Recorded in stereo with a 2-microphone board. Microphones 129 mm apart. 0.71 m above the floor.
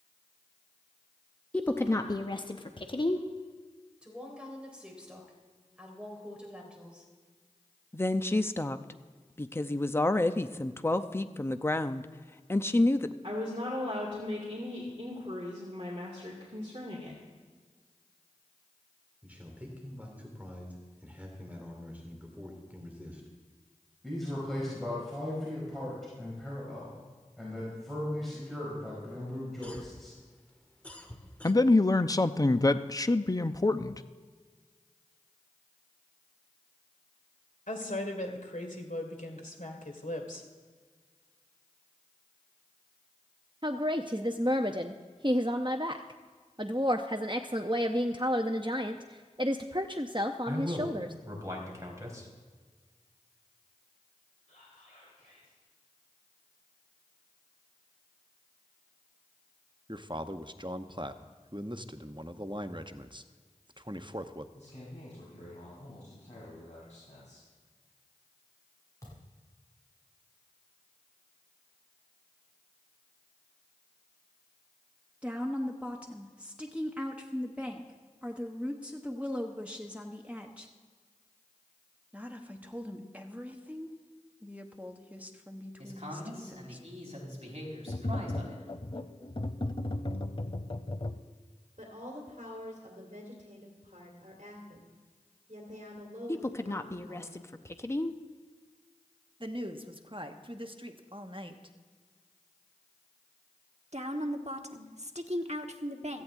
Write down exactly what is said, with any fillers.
People could not be arrested for picketing. To one gallon of soup stock, add one quart of lentils. Then she stopped, because he was already some twelve feet from the ground, and she knew that I was not allowed to make any inquiries of my master concerning it. We shall take him by surprise and have him at our mercy before he can resist. These were placed about five feet apart and parallel, and then firmly secured by bamboo joists. And then he learned something that should be important. At sight of it, the crazy boy began to smack his lips. How great is this Myrmidon! He is on my back. A dwarf has an excellent way of being taller than a giant. It is to perch himself on I his will, shoulders, replied the Countess. Your father was John Platt, who enlisted in one of the line regiments. The twenty-fourth was... His campaigns were carried on almost entirely without expense. Down on the bottom, sticking out from the bank, are the roots of the willow bushes on the edge. Not if I told him everything? Leopold hissed from between his calmness and the ease of his behavior surprised him. But all the powers of the vegetative part are active, yet they are below. People could not be arrested for picketing. The news was cried through the streets all night. Down on the bottom, sticking out from the bank,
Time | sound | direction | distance
1.5 | a woman speaking | 10° left (ahead or behind) | 0.8 m
4.0 | a woman speaking | 10° right (ahead or behind) | 3.5 m
7.9 | a woman speaking | 20° left (ahead or behind) | 0.6 m
13.2 | a woman speaking | 40° right (ahead or behind) | 2.5 m
19.2 | a man speaking | 10° right (ahead or behind) | 2 m
24.0 | a man speaking | centre (ahead or behind) | 4.5 m
29.6 | a cough | 10° left (ahead or behind) | 1.7 m
31.4 | a man speaking | 25° left (ahead or behind) | 0.5 m
37.7 | a woman speaking | 75° left (ahead or behind) | 2 m
43.6 | a woman speaking | 35° right (ahead or behind) | 0.6 m
50.5 | a man speaking | 25° right (ahead or behind) | 3.5 m
54.5 | whispering | 80° left | 2.5 m
59.9 | a man speaking | 35° right (ahead or behind) | 0.7 m
64.5 | a man speaking | 60° left (ahead or behind) | 5 m
69.0 | a thud | 25° left (ahead or behind) | 6.5 m
75.2 | a woman speaking | 10° right (ahead or behind) | 1.0 m
82.1 | a woman speaking | 10° right (ahead or behind) | 1.3 m
85.8 | a man speaking | 50° right (ahead or behind) | 4.5 m
87.9 | tapping | 45° left (ahead or behind) | 0.7 m
91.8 | a woman speaking | 65° right (ahead or behind) | 2.5 m
96.3 | a woman speaking | 20° left (ahead or behind) | 0.6 m
99.4 | a woman speaking | 40° right (ahead or behind) | 1.0 m
103.9 | a woman speaking | 55° right (ahead or behind) | 1.2 m